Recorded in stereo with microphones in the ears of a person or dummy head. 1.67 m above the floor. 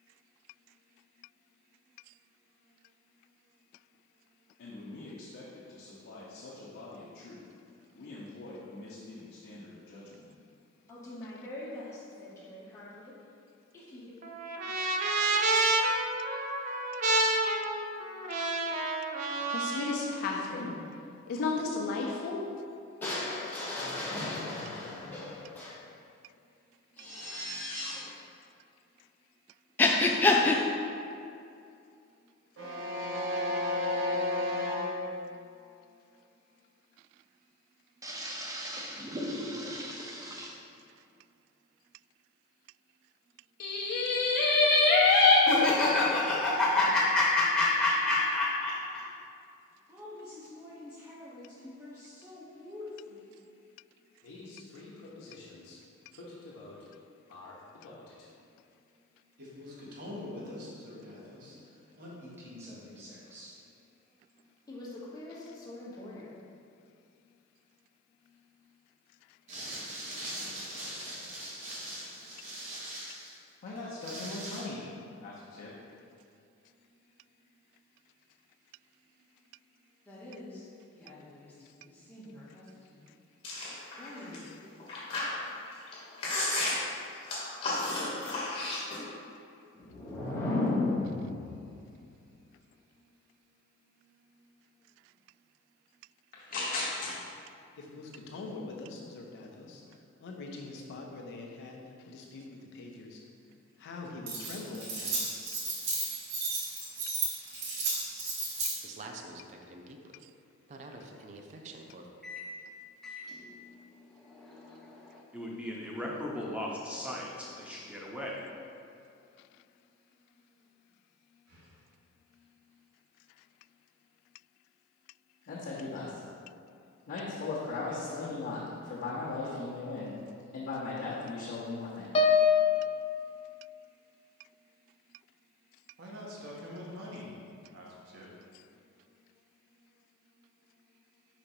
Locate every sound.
4.6 s a man speaking: 65° left (ahead or behind), 1.1 m
10.9 s a woman speaking: 15° left (ahead or behind), 2.0 m
14.2 s a trumpet: 45° right (ahead or behind), 0.5 m
19.5 s a woman speaking: 55° left (ahead or behind), 0.9 m
23.0 s crushing: 10° left (ahead or behind), 1.5 m
27.0 s a zipper: 10° left (ahead or behind), 2 m
29.8 s breathing: 15° left (ahead or behind), 0.5 m
32.6 s a violin: 80° right, 1.1 m
38.0 s a toilet flushing: 20° right (ahead or behind), 0.5 m
43.6 s singing: 60° left (ahead or behind), 0.9 m
45.5 s laughter: 5° left (ahead or behind), 1.0 m
49.9 s a woman speaking: 20° right (ahead or behind), 0.9 m
54.2 s a man speaking: 75° left (ahead or behind), 1.1 m
59.4 s a man speaking: 60° right (ahead or behind), 2 m
62.2 s a man speaking: 15° right (ahead or behind), 1.5 m
64.7 s a woman speaking: 25° left (ahead or behind), 1.6 m
69.5 s crumpling: 45° right (ahead or behind), 1.8 m
73.6 s a man speaking: 45° left (ahead or behind), 0.8 m
80.0 s a woman speaking: 10° left (ahead or behind), 2 m
83.4 s chewing: 35° left (ahead or behind), 1.9 m
89.8 s a whoosh: 20° left (ahead or behind), 1.8 m
96.3 s tearing paper: 45° left (ahead or behind), 1.1 m
97.8 s a man speaking: 60° left (ahead or behind), 0.8 m
104.3 s keys jangling: 60° right (ahead or behind), 1.9 m
108.8 s a man speaking: 40° right (ahead or behind), 0.6 m
112.2 s a microwave: centre (ahead or behind), 0.7 m
115.3 s a man speaking: 10° right (ahead or behind), 0.8 m
121.5 s breathing: 60° right (ahead or behind), 1.8 m
125.5 s a man speaking: 55° left (ahead or behind), 1.1 m
132.2 s a piano: 35° left (ahead or behind), 0.6 m
136.0 s a man speaking: 60° right (ahead or behind), 1.1 m